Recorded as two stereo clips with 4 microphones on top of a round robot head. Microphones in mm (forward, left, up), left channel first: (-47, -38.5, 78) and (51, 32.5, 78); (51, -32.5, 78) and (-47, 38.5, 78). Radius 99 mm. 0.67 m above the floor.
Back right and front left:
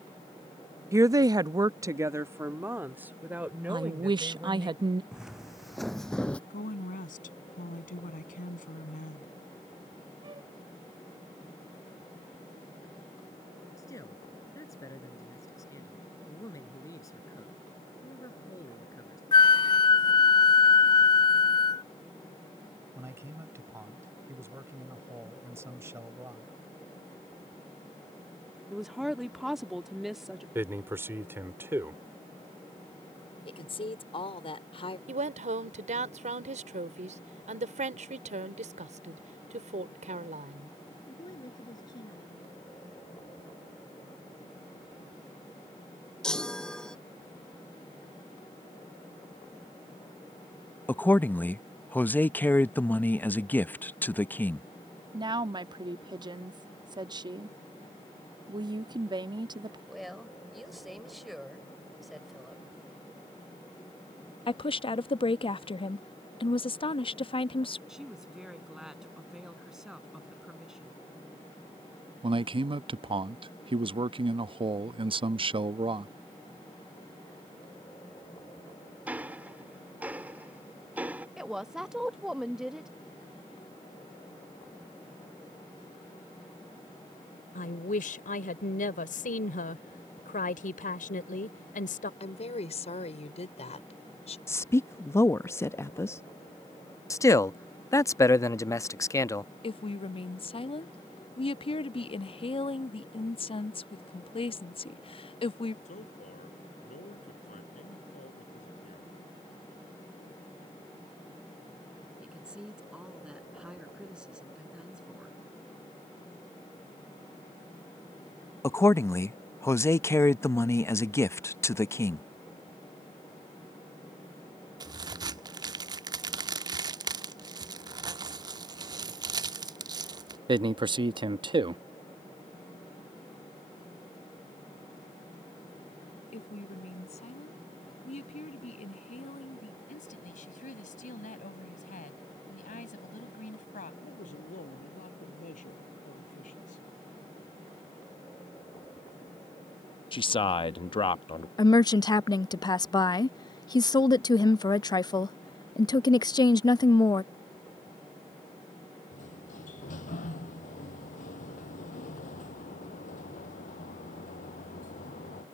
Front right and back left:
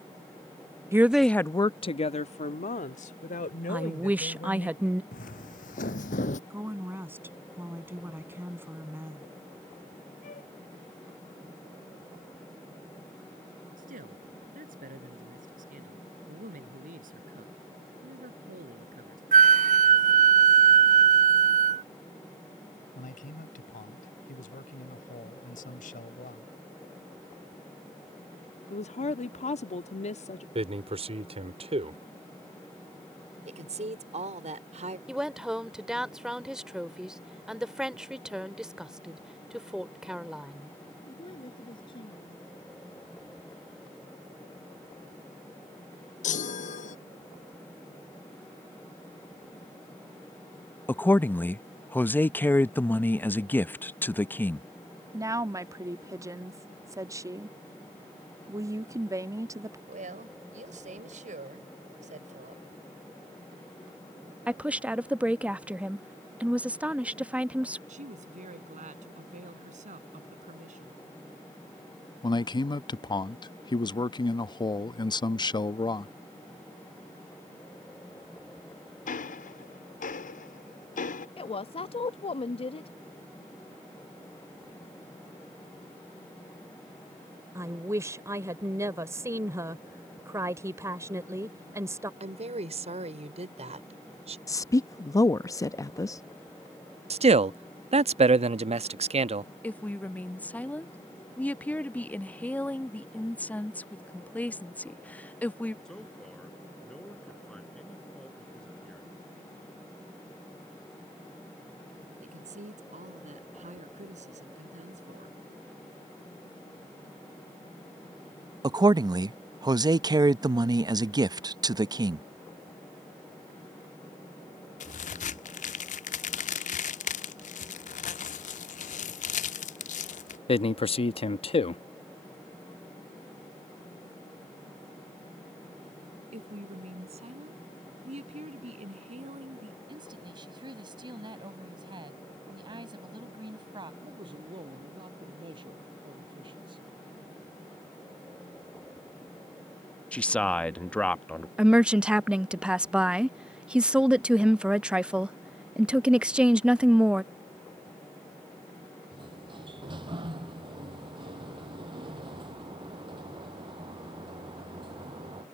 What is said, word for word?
Here they had worked together for months without knowing. I wish I had. N Go and rest while I do what I can for Ahmed. Still, that's better than lost skin. A woman who leaves her coat, never wholly recovers. When I came up to Pont, he was working in a hole in some shell block. It was hardly possible to miss such a... Bidney perceived him, too. He concedes all that high... He went home to dance round his trophies, and the French returned disgusted to Fort Caroline. The boy lifted his chin. Accordingly, Jose carried the money as a gift to the king. Now, my pretty pigeons, said she, will you convey me to the... Well, you seem sure, said Philip. I pushed out of the break after him, and was astonished to find him... She was very glad to avail herself of the permission. When I came up to Pont, he was working in a hole in some shell rock. It was that old woman did it. I wish I had never seen her, cried he passionately, and stopped. I'm very sorry you did that. Speak lower, said Athos. Still, that's better than a domestic scandal. If we remain silent, we appear to be inhaling the incense with complacency. If we... So far, no one could find any fault with his appearance. It concedes all that higher criticism contains for him. Accordingly, Jose carried the money as a gift to the king. Bidney perceived him, too. If we remain silent, we appear to be inhaling the... Instantly, she threw the steel net over his head, and the eyes of a little green frog. It was alone without the measure of efficiency. She sighed and dropped on... A merchant happening to pass by, he sold it to him for a trifle, and took in exchange nothing more.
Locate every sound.
0.9 s a woman speaking: 90° left; by 4.7 s 45° right
3.7 s a woman speaking: 70° left
5.1 s footsteps: 50° right; by 6.4 s 65° right
6.5 s a woman speaking: 140° right
10.2 s a flute: 20° right
13.8 s a man speaking: 150° left
19.3 s a flute: 160° left
22.9 s a man speaking: 35° right
28.7 s a woman speaking: 50° right
30.6 s a man speaking: 105° left
33.5 s a woman speaking: 170° left
35.1 s a woman speaking: 60° left
41.1 s a woman speaking: 85° right
46.2 s a chime: 60° right
50.9 s a man speaking: 90° right
55.1 s a woman speaking: 85° left
59.9 s a woman speaking: 125° left
64.5 s a woman speaking: 140° right
67.9 s a woman speaking: 120° left
72.2 s a man speaking: 5° left
79.1 s ticking: 45° right
81.4 s a woman speaking: 50° right
87.5 s a woman speaking: 145° right
92.2 s a woman speaking: straight behind
94.5 s a woman speaking: 85° right
97.1 s a man speaking: 155° left
99.6 s a woman speaking: 110° right
105.8 s a man speaking: 120° right
112.2 s a woman speaking: 120° left
118.6 s a man speaking: 165° left
124.8 s a crack: 20° right
130.5 s a man speaking: 5° right
136.3 s a woman speaking: straight behind
139.9 s a woman speaking: 160° right
144.0 s a man speaking: 160° right
150.1 s a man speaking: 115° right
151.6 s a woman speaking: 140° right
159.1 s a sliding door: 165° right